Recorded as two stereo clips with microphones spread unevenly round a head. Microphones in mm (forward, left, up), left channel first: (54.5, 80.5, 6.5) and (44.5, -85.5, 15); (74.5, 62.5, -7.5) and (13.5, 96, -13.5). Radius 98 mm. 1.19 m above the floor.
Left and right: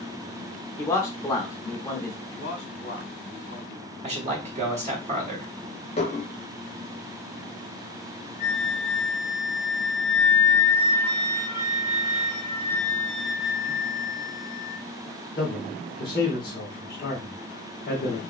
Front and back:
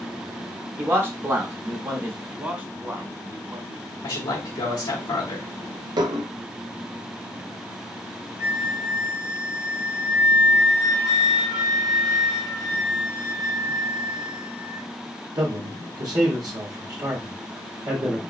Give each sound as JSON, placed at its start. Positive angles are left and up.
{"t": 0.8, "sound": "a man speaking", "azimuth_deg": 145, "distance_m": 0.7}
{"t": 2.3, "sound": "a man speaking", "azimuth_deg": 90, "distance_m": 1.4}
{"t": 4.0, "sound": "a man speaking", "azimuth_deg": -45, "distance_m": 1.2}
{"t": 6.0, "sound": "dishes clattering", "azimuth_deg": 145, "distance_m": 0.6}
{"t": 8.4, "sound": "a flute", "azimuth_deg": 135, "distance_m": 1.8}
{"t": 15.3, "sound": "a man speaking", "azimuth_deg": 130, "distance_m": 1.4}